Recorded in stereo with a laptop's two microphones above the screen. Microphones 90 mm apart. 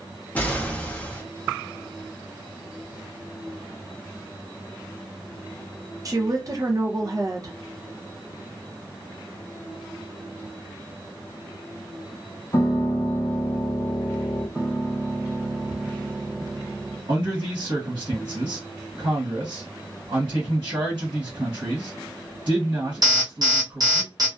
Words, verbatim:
She lifted her noble head. Under these circumstances, Congress, on taking charge of these countries, did not absolutely prohibit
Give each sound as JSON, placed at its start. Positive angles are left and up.
{"t": 0.3, "sound": "an explosion", "side_deg": 15, "distance_m": 0.6}
{"t": 6.0, "sound": "a woman speaking", "side_deg": -40, "distance_m": 0.7}
{"t": 12.5, "sound": "a piano", "side_deg": 45, "distance_m": 0.9}
{"t": 14.6, "sound": "a piano", "side_deg": -15, "distance_m": 0.6}
{"t": 17.1, "sound": "a man speaking", "side_deg": -55, "distance_m": 1.5}
{"t": 23.0, "sound": "an alarm", "side_deg": -45, "distance_m": 0.7}